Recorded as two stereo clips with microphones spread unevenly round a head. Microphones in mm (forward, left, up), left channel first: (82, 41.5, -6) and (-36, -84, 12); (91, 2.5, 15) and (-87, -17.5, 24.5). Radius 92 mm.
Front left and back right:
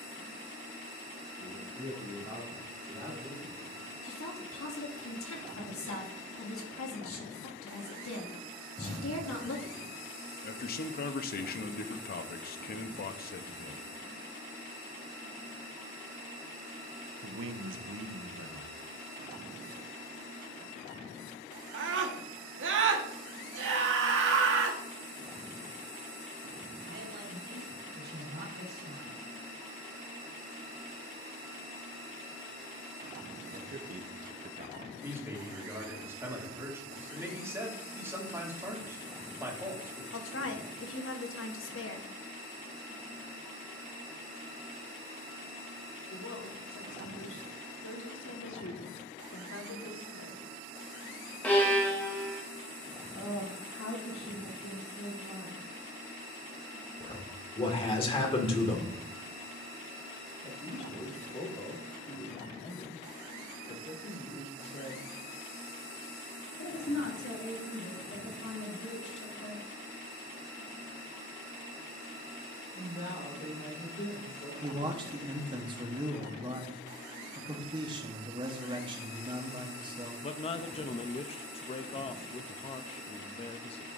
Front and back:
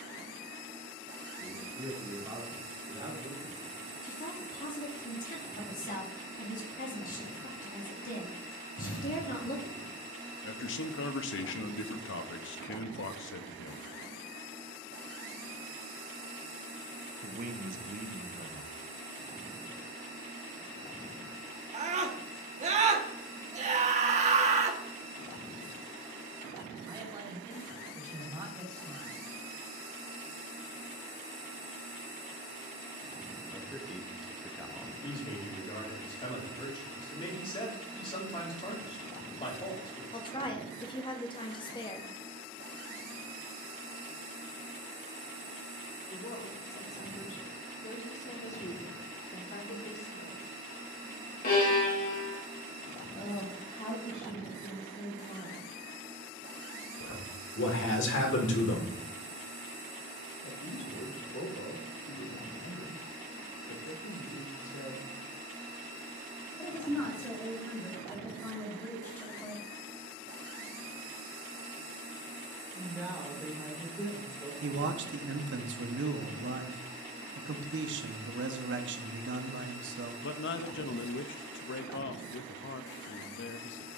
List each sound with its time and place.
1.4 s a man speaking: 100° left, 2 m; by 3.9 s 130° left, 3 m
4.0 s a woman speaking: 55° left, 2 m
8.8 s an explosion: 10° right, 2.5 m
10.4 s a man speaking: 15° left, 0.8 m
17.2 s a man speaking: 125° right, 0.9 m
21.7 s a scream: 120° right, 1.4 m
26.9 s a man speaking: 100° right, 4 m
33.5 s a man speaking: 85° right, 0.8 m
35.0 s a man speaking: 55° right, 2.5 m
40.1 s a woman speaking: 70° left, 1.0 m
46.1 s a woman speaking: 60° left, 1.4 m
51.4 s a violin: 35° right, 1.8 m
53.1 s a woman speaking: 60° left, 4 m
57.0 s a man speaking: 10° right, 1.9 m
60.4 s a man speaking: 5° right, 1.9 m
66.6 s a woman speaking: 85° left, 2.5 m
72.7 s a woman speaking: 95° left, 2.5 m
74.6 s a man speaking: 160° left, 1.0 m
80.2 s a man speaking: 5° right, 0.7 m